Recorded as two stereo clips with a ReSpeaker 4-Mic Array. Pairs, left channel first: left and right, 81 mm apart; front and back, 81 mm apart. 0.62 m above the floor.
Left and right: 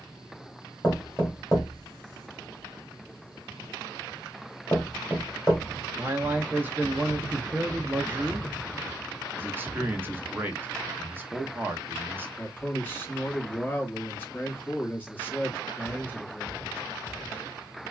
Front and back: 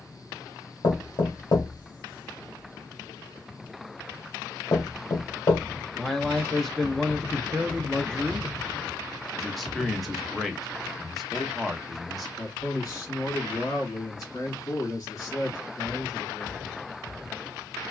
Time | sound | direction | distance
0.8 | knocking | 10° left | 1.2 m
6.0 | a man speaking | 85° right | 0.5 m
9.4 | a man speaking | 90° right | 0.6 m
12.4 | a man speaking | 25° left | 1.4 m